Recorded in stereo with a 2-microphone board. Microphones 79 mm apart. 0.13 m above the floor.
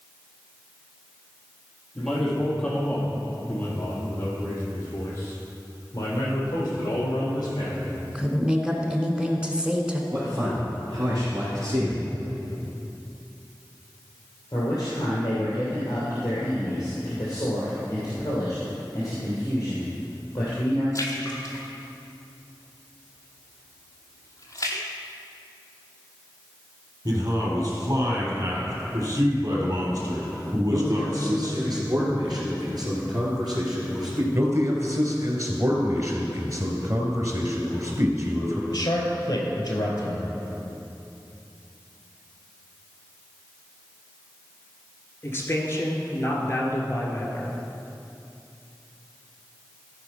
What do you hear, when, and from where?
1.9 s a man speaking: 5° left (ahead or behind), 3.5 m; by 7.9 s 50° left (ahead or behind), 4.5 m
8.2 s a woman speaking: 10° right (ahead or behind), 1.1 m
10.1 s a man speaking: 50° right (ahead or behind), 3.5 m
14.5 s a man speaking: 40° left (ahead or behind), 2.5 m
20.9 s a splash: 45° left (ahead or behind), 1.1 m
27.1 s a man speaking: 55° right (ahead or behind), 3 m
30.7 s a man speaking: 55° right (ahead or behind), 3 m
34.3 s a man speaking: 45° right (ahead or behind), 1.8 m
38.7 s a man speaking: 45° left (ahead or behind), 2.5 m
45.2 s a man speaking: 30° left (ahead or behind), 1.8 m